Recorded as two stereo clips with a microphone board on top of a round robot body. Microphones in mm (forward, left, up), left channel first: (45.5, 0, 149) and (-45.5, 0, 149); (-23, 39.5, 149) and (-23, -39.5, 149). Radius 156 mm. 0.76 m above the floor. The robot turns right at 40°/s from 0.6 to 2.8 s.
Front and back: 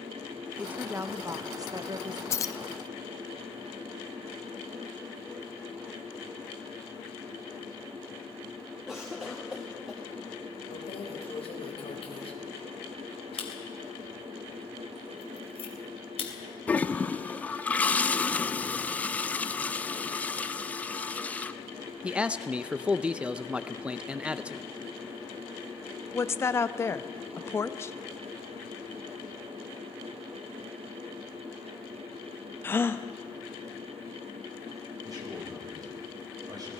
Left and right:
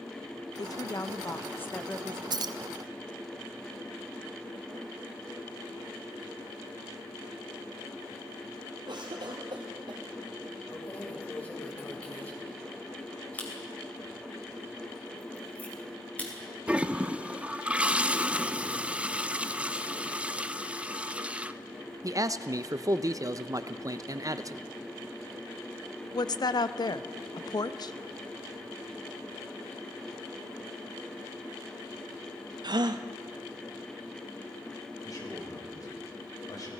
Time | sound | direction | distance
0.6 | a woman speaking | 105° left | 1.0 m
2.3 | keys jangling | 60° right | 0.6 m
8.9 | a cough | 95° right | 1.7 m
10.7 | keys jangling | 15° left | 2.5 m
16.7 | a toilet flushing | 45° right | 0.9 m
22.0 | a man speaking | 105° right | 0.8 m
26.1 | a woman speaking | 60° left | 0.8 m
32.6 | a gasp | 65° right | 1.0 m
35.0 | a man speaking | 135° left | 4.5 m